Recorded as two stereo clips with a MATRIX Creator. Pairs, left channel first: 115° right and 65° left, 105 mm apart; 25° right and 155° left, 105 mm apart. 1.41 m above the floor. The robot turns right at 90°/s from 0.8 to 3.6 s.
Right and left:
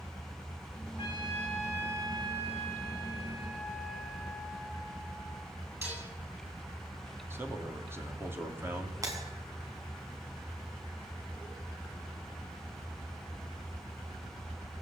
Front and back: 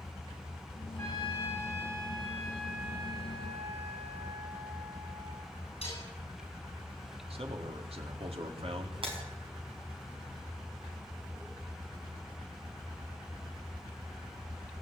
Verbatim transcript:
Several relics in the holes were found.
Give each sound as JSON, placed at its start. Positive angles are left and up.
{"t": 1.0, "sound": "a trumpet", "azimuth_deg": -85, "distance_m": 4.5}
{"t": 5.8, "sound": "dishes clattering", "azimuth_deg": 0, "distance_m": 9.0}
{"t": 7.3, "sound": "a man speaking", "azimuth_deg": 135, "distance_m": 4.0}
{"t": 9.0, "sound": "breaking glass", "azimuth_deg": 125, "distance_m": 6.0}